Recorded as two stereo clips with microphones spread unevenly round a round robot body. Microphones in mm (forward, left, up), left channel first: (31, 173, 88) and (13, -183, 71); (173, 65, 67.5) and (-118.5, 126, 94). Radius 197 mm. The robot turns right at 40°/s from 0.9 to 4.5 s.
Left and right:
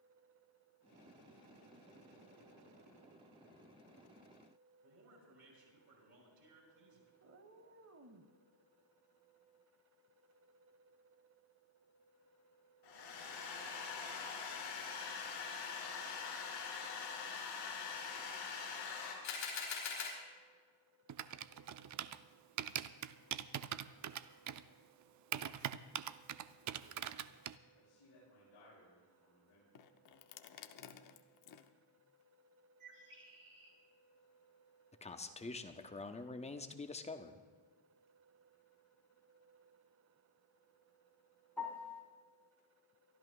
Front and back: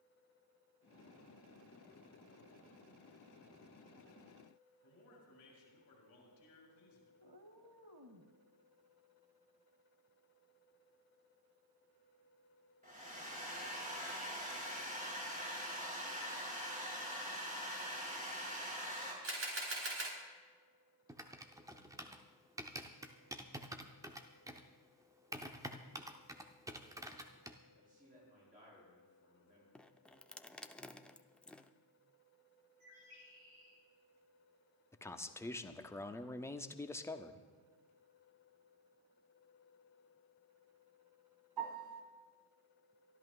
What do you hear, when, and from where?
4.8 s a man speaking: 55° right, 5.5 m
7.2 s a cat meowing: 150° right, 0.8 m
12.8 s a hair dryer: 105° left, 5.5 m
19.2 s a camera shutter: 130° left, 4.5 m
21.1 s typing on a keyboard: 110° right, 0.5 m
27.8 s a man speaking: 105° left, 8.5 m
29.8 s dripping: 70° left, 0.9 m
32.8 s a bird: 125° right, 3.5 m
34.9 s a man speaking: 40° left, 1.0 m
41.6 s a piano: 175° left, 1.6 m